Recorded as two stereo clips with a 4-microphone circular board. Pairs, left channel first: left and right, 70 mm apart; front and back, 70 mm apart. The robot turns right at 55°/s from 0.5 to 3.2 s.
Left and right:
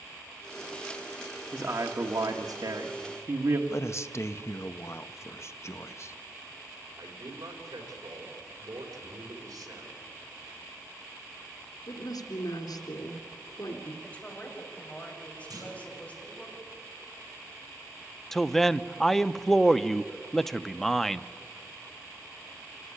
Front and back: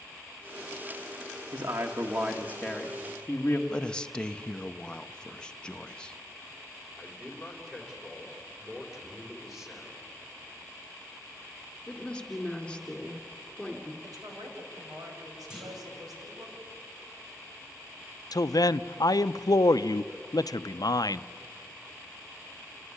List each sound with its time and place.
1.5 s a man speaking: 160° right, 1.3 m; by 3.6 s 70° right, 1.3 m
3.7 s a man speaking: 70° left, 0.8 m
7.0 s a man speaking: 95° right, 4 m
11.9 s a woman speaking: 80° left, 3 m
14.0 s a woman speaking: 160° left, 5.5 m
15.5 s a clunk: 95° right, 6.5 m
18.3 s a man speaking: 5° left, 0.6 m